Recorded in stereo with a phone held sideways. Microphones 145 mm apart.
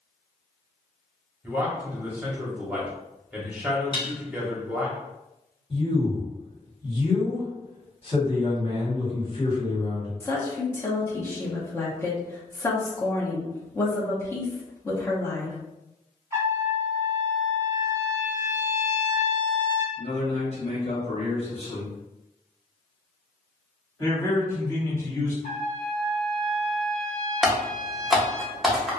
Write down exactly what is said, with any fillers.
He walked into the center of the light, and his shadow drew together black. You, you, said the young man, looking fearfully around. Such futility, she reflected, self-scorning, was of a piece with her life. Another night to make up for years of sleep. They are very convenient to use.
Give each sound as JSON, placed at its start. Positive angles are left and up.
{"t": 1.4, "sound": "a man speaking", "side_deg": -10, "distance_m": 1.3}
{"t": 3.9, "sound": "dishes clattering", "side_deg": 35, "distance_m": 0.7}
{"t": 5.7, "sound": "a man speaking", "side_deg": 40, "distance_m": 1.6}
{"t": 10.2, "sound": "a woman speaking", "side_deg": 15, "distance_m": 0.9}
{"t": 16.3, "sound": "a trumpet", "side_deg": -20, "distance_m": 0.7}
{"t": 20.0, "sound": "a man speaking", "side_deg": 50, "distance_m": 1.0}
{"t": 24.0, "sound": "a man speaking", "side_deg": 20, "distance_m": 1.6}
{"t": 25.4, "sound": "a trumpet", "side_deg": 55, "distance_m": 0.9}
{"t": 27.4, "sound": "typing on a keyboard", "side_deg": 0, "distance_m": 0.8}